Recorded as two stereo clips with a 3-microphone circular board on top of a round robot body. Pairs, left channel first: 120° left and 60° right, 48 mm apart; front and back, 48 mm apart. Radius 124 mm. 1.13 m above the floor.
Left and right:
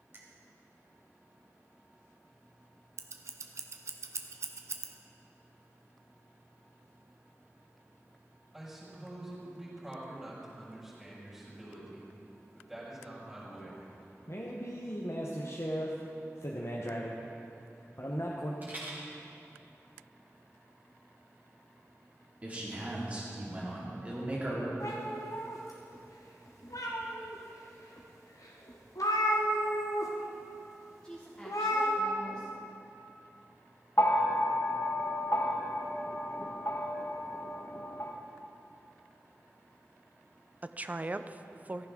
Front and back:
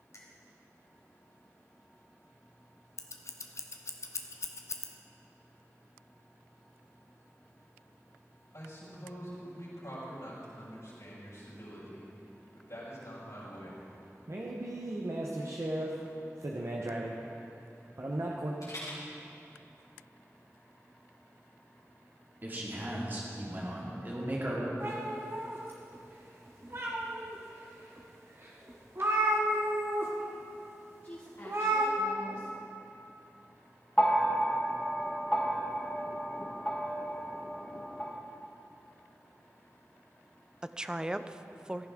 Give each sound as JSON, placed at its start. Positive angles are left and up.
{"t": 0.1, "sound": "a finger snap", "azimuth_deg": -15, "distance_m": 2.0}
{"t": 3.0, "sound": "scissors", "azimuth_deg": -30, "distance_m": 0.9}
{"t": 8.5, "sound": "a man speaking", "azimuth_deg": 20, "distance_m": 5.5}
{"t": 14.3, "sound": "a man speaking", "azimuth_deg": 155, "distance_m": 1.0}
{"t": 18.6, "sound": "a rattle", "azimuth_deg": -5, "distance_m": 4.0}
{"t": 22.4, "sound": "a man speaking", "azimuth_deg": -125, "distance_m": 2.5}
{"t": 24.8, "sound": "a cat meowing", "azimuth_deg": 135, "distance_m": 1.3}
{"t": 31.0, "sound": "a woman speaking", "azimuth_deg": 35, "distance_m": 2.5}
{"t": 34.0, "sound": "a bell", "azimuth_deg": 75, "distance_m": 1.0}
{"t": 40.6, "sound": "a woman speaking", "azimuth_deg": -110, "distance_m": 0.7}